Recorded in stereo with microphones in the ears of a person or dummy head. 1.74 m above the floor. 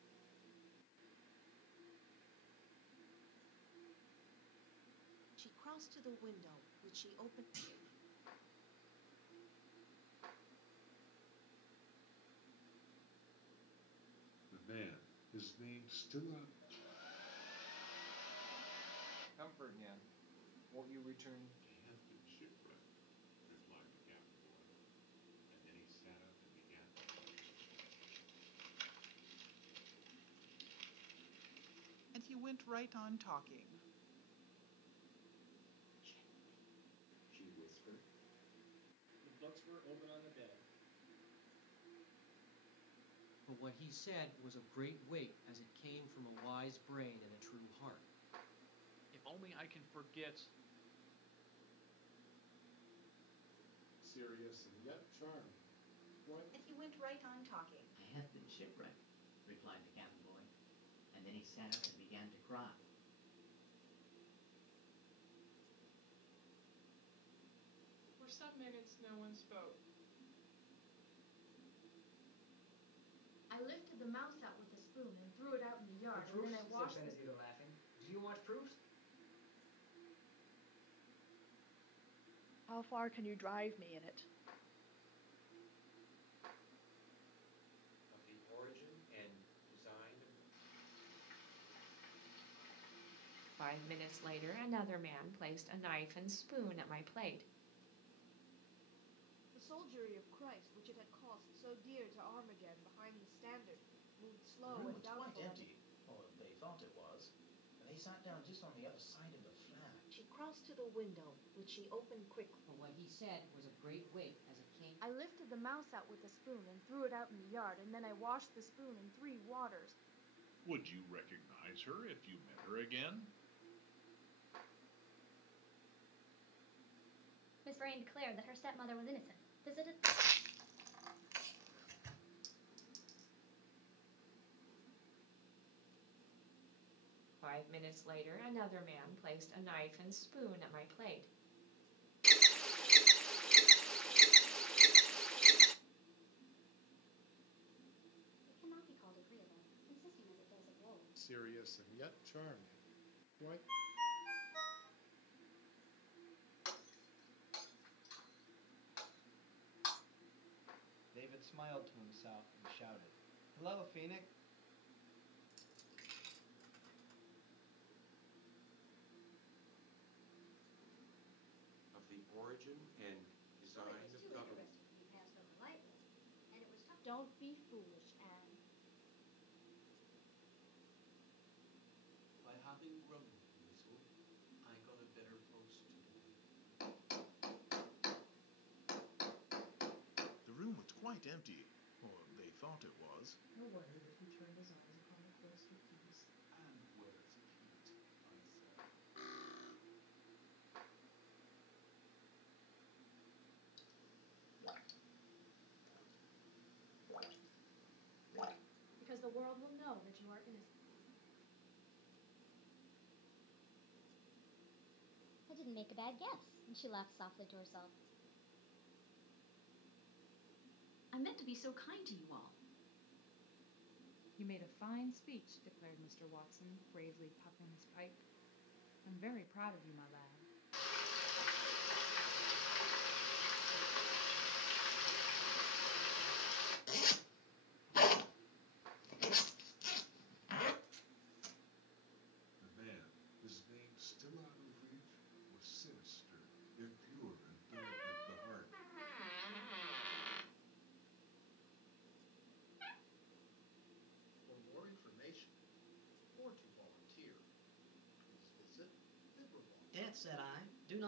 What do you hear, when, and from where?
5.4 s a woman speaking: 80° right, 0.9 m
7.5 s a clunk: 60° right (ahead or behind), 3.5 m
14.5 s a man speaking: 35° left (ahead or behind), 1.4 m
16.6 s a hair dryer: 85° left, 2.0 m
19.4 s a man speaking: 15° right (ahead or behind), 2 m
21.6 s a man speaking: 45° left (ahead or behind), 4 m
27.0 s crumpling: 70° right (ahead or behind), 4.5 m
32.1 s a woman speaking: 85° right, 0.5 m
36.0 s a man speaking: 50° left (ahead or behind), 3.5 m
39.2 s a man speaking: 60° right (ahead or behind), 4.5 m
43.5 s a man speaking: 70° left (ahead or behind), 0.9 m
49.1 s a man speaking: centre (ahead or behind), 0.7 m
54.0 s a man speaking: 50° left (ahead or behind), 3.5 m
56.5 s a woman speaking: 35° right (ahead or behind), 2.5 m
58.0 s a man speaking: 80° left, 2 m
61.7 s scissors: 50° left (ahead or behind), 1.0 m
68.2 s a woman speaking: 70° right (ahead or behind), 4.5 m
73.5 s a woman speaking: 65° left (ahead or behind), 2.5 m
76.1 s a man speaking: 80° left, 3 m
82.7 s a woman speaking: 10° left (ahead or behind), 0.5 m
88.1 s a man speaking: 50° left (ahead or behind), 4 m
90.5 s frying: 55° left (ahead or behind), 3.5 m
93.6 s a woman speaking: 50° right (ahead or behind), 1.3 m
99.5 s a woman speaking: 40° right (ahead or behind), 0.8 m
104.7 s a man speaking: 25° left (ahead or behind), 3 m
110.1 s a woman speaking: centre (ahead or behind), 1.4 m
112.7 s a man speaking: 70° right (ahead or behind), 1.9 m
115.0 s a woman speaking: 15° right (ahead or behind), 0.8 m
120.7 s a man speaking: 40° right (ahead or behind), 1.2 m
127.7 s a woman speaking: 5° right (ahead or behind), 1.8 m
130.0 s a splash: 15° right (ahead or behind), 0.7 m
132.4 s a clink: 65° right (ahead or behind), 3 m
137.4 s a woman speaking: 60° right (ahead or behind), 2 m
142.2 s an alarm: 5° left (ahead or behind), 0.7 m
148.5 s a woman speaking: 35° left (ahead or behind), 3 m
151.2 s a man speaking: 45° left (ahead or behind), 0.9 m
153.7 s a ringtone: 5° left (ahead or behind), 1.9 m
156.7 s breaking glass: 65° left (ahead or behind), 3.5 m
161.1 s a man speaking: 30° right (ahead or behind), 1.9 m
165.4 s a dropped coin: 65° right (ahead or behind), 2.5 m
171.9 s a man speaking: 70° right (ahead or behind), 2.5 m
173.6 s a woman speaking: 75° left (ahead or behind), 3 m
177.0 s a woman speaking: 35° left (ahead or behind), 1.0 m
182.4 s a man speaking: 70° right (ahead or behind), 5 m
186.8 s a thud: 50° left (ahead or behind), 2 m
190.5 s a man speaking: 80° left, 0.6 m
193.6 s a woman speaking: 75° left (ahead or behind), 1.5 m
196.5 s a man speaking: 80° right, 3.5 m
199.2 s cutlery clinking: 40° left (ahead or behind), 1.8 m
203.8 s a pop: 75° left (ahead or behind), 1.3 m
209.0 s a woman speaking: 60° right (ahead or behind), 2.5 m
215.5 s a woman speaking: 25° left (ahead or behind), 0.8 m
221.1 s a woman speaking: 65° left (ahead or behind), 1.7 m
224.4 s a woman speaking: 45° left (ahead or behind), 0.6 m
230.7 s frying: 70° left (ahead or behind), 1.6 m
236.9 s a zipper: 50° left (ahead or behind), 1.0 m
240.8 s tape being pulled: 75° right (ahead or behind), 3 m
242.6 s a man speaking: 85° right, 4 m
247.7 s a squeak: 5° left (ahead or behind), 1.3 m
254.5 s a man speaking: 75° left (ahead or behind), 2.5 m
259.9 s a man speaking: 80° right, 2.5 m